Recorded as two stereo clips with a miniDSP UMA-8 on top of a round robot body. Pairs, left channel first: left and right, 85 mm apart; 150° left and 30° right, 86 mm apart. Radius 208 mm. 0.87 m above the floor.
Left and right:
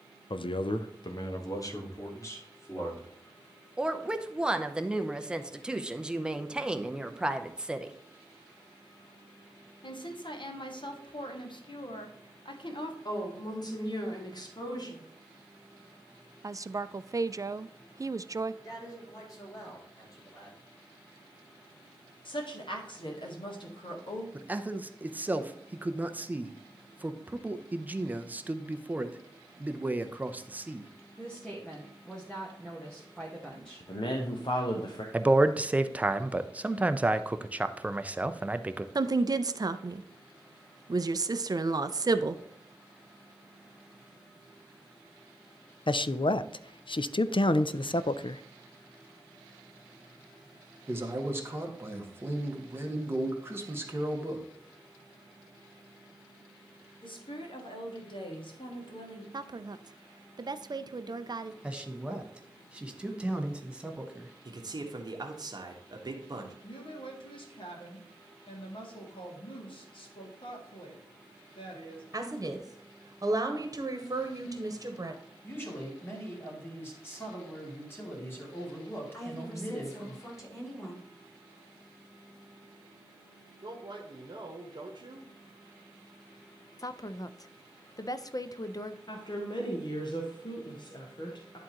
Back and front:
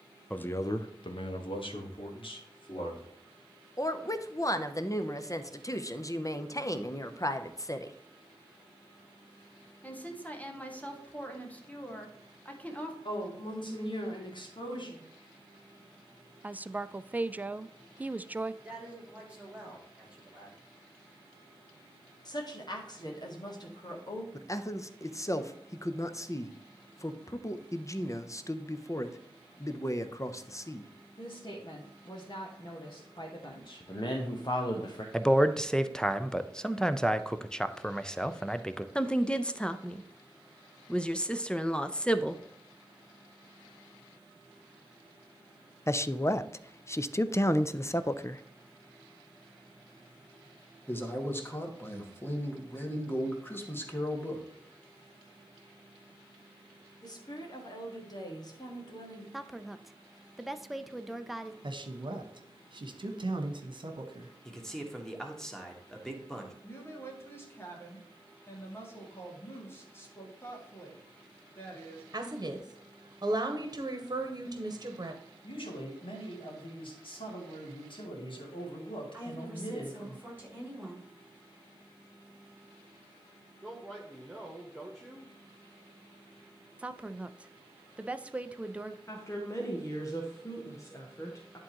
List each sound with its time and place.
0.3 s a man speaking: 70° left, 0.6 m; by 3.1 s 150° left, 2.5 m
3.8 s a woman speaking: 170° right, 0.8 m
9.8 s a woman speaking: 80° left, 1.3 m
13.1 s a woman speaking: 130° left, 2 m
16.4 s a woman speaking: 90° right, 0.5 m
18.6 s a man speaking: 45° left, 2.5 m
22.2 s a woman speaking: 110° left, 1.8 m
24.3 s a man speaking: 160° right, 0.7 m
31.2 s a woman speaking: 170° left, 1.6 m
33.8 s a man speaking: 115° left, 1.1 m
35.1 s a man speaking: 140° right, 0.7 m
39.0 s a woman speaking: 130° right, 0.6 m
45.9 s a man speaking: 95° left, 0.5 m
50.9 s a man speaking: 150° right, 1.6 m
57.0 s a woman speaking: 110° left, 1.7 m
59.3 s a woman speaking: 120° right, 0.6 m
61.6 s a man speaking: 10° right, 1.4 m
64.5 s a man speaking: 125° right, 1.4 m
66.6 s a woman speaking: 85° left, 2 m
72.1 s a woman speaking: 55° right, 1.2 m
75.4 s a man speaking: 155° left, 2.5 m
79.1 s a woman speaking: 35° left, 3.5 m
83.6 s a man speaking: 110° right, 1.3 m
86.8 s a woman speaking: 45° left, 0.5 m
89.1 s a woman speaking: 100° left, 1.4 m